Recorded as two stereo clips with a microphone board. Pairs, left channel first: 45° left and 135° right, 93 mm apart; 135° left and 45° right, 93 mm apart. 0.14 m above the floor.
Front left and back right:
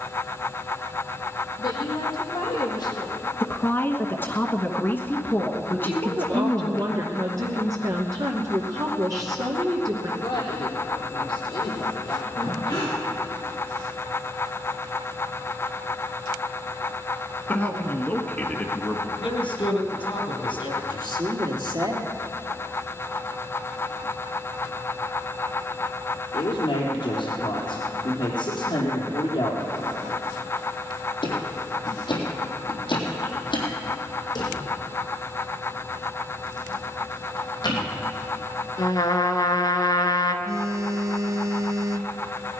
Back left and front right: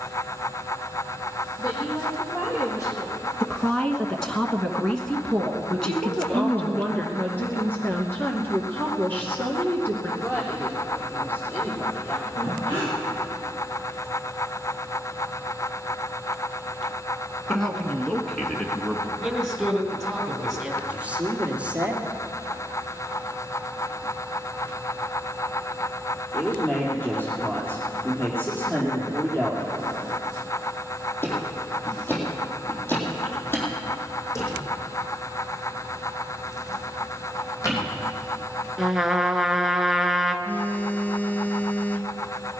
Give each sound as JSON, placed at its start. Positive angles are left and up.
{"t": 1.6, "sound": "a woman speaking", "azimuth_deg": 85, "distance_m": 4.5}
{"t": 3.4, "sound": "a woman speaking", "azimuth_deg": 65, "distance_m": 1.2}
{"t": 5.8, "sound": "a woman speaking", "azimuth_deg": -165, "distance_m": 2.0}
{"t": 10.2, "sound": "a woman speaking", "azimuth_deg": 70, "distance_m": 6.5}
{"t": 12.3, "sound": "breathing", "azimuth_deg": 110, "distance_m": 6.0}
{"t": 17.5, "sound": "a man speaking", "azimuth_deg": 65, "distance_m": 1.5}
{"t": 19.2, "sound": "a man speaking", "azimuth_deg": 50, "distance_m": 4.0}
{"t": 20.8, "sound": "a man speaking", "azimuth_deg": -115, "distance_m": 2.5}
{"t": 26.3, "sound": "a man speaking", "azimuth_deg": 65, "distance_m": 3.5}
{"t": 31.2, "sound": "ticking", "azimuth_deg": 70, "distance_m": 3.5}
{"t": 34.4, "sound": "a drawer", "azimuth_deg": 80, "distance_m": 3.5}
{"t": 38.8, "sound": "a trumpet", "azimuth_deg": 40, "distance_m": 0.9}
{"t": 40.5, "sound": "a phone buzzing", "azimuth_deg": -165, "distance_m": 0.7}